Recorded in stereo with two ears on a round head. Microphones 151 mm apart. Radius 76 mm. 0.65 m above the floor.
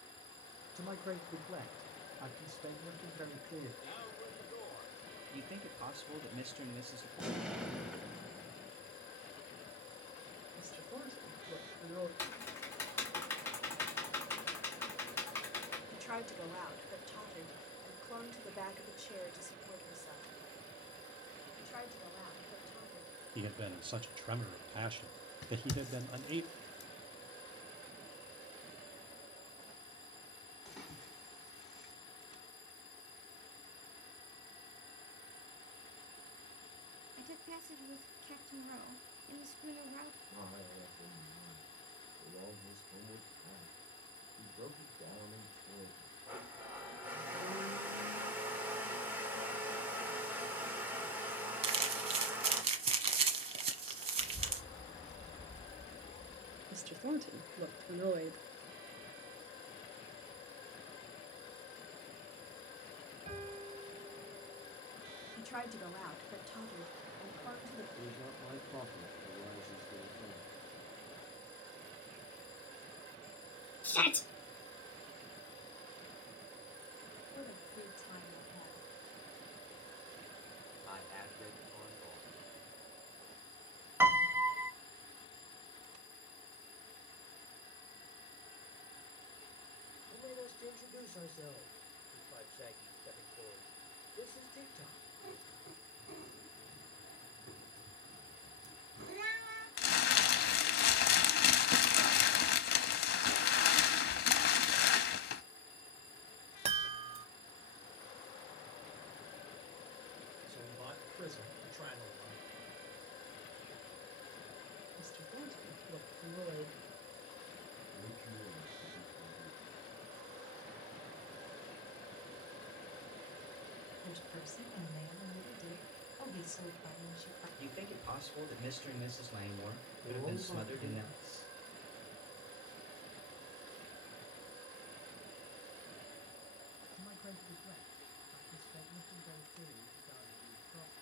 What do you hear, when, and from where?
0.8 s a man speaking: 20° right (ahead or behind), 1.1 m
3.8 s a man speaking: 30° left (ahead or behind), 1.5 m
5.3 s a man speaking: 35° right (ahead or behind), 0.7 m
7.2 s an explosion: 5° right (ahead or behind), 0.9 m
10.6 s a woman speaking: 10° right (ahead or behind), 2.5 m
12.2 s typing on a keyboard: 15° left (ahead or behind), 1.3 m
15.9 s a woman speaking: centre (ahead or behind), 2 m
21.6 s a woman speaking: 5° left (ahead or behind), 2.5 m
23.4 s a man speaking: 30° right (ahead or behind), 0.7 m
25.4 s a crack: 70° left (ahead or behind), 1.1 m
30.6 s a splash: centre (ahead or behind), 2.5 m
37.2 s a woman speaking: 45° right (ahead or behind), 0.9 m
40.3 s a man speaking: 25° right (ahead or behind), 2.5 m
46.3 s a blender: 10° right (ahead or behind), 1.8 m
51.6 s crumpling: 35° right (ahead or behind), 1.0 m
54.2 s a child speaking: 40° left (ahead or behind), 0.8 m
56.7 s a woman speaking: 40° right (ahead or behind), 0.7 m
63.2 s a piano: 35° right (ahead or behind), 3 m
65.4 s a woman speaking: centre (ahead or behind), 1.1 m
68.0 s a man speaking: centre (ahead or behind), 1.1 m
73.8 s a shout: 10° left (ahead or behind), 1.3 m
77.3 s a woman speaking: 30° left (ahead or behind), 1.7 m
80.8 s a man speaking: 5° left (ahead or behind), 2 m
84.0 s a piano: 15° right (ahead or behind), 0.7 m
90.1 s a man speaking: 10° left (ahead or behind), 2 m
95.2 s a cat meowing: 65° right (ahead or behind), 2 m
99.8 s crumpling: 55° left (ahead or behind), 0.7 m
106.7 s a chime: 35° right (ahead or behind), 0.8 m
110.5 s a man speaking: 20° right (ahead or behind), 2 m
115.0 s a woman speaking: 30° right (ahead or behind), 2 m
118.0 s a man speaking: 45° right (ahead or behind), 2.5 m
124.0 s a woman speaking: 25° left (ahead or behind), 2.0 m
127.6 s a man speaking: 35° right (ahead or behind), 3 m
130.0 s a man speaking: 15° right (ahead or behind), 1.9 m
136.9 s a man speaking: 25° left (ahead or behind), 2.5 m